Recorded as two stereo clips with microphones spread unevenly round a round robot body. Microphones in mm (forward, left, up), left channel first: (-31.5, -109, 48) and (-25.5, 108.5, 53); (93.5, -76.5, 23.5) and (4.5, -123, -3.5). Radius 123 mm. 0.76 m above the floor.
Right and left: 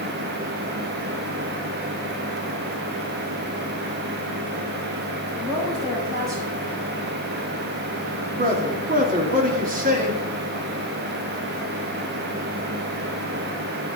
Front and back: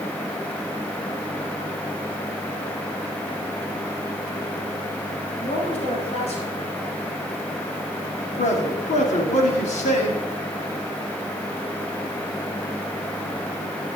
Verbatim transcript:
Nor is there a classroom. Brother, brother, what are you saying?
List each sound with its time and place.
5.4 s a woman speaking: 10° left, 6 m
8.4 s a man speaking: 35° left, 2.5 m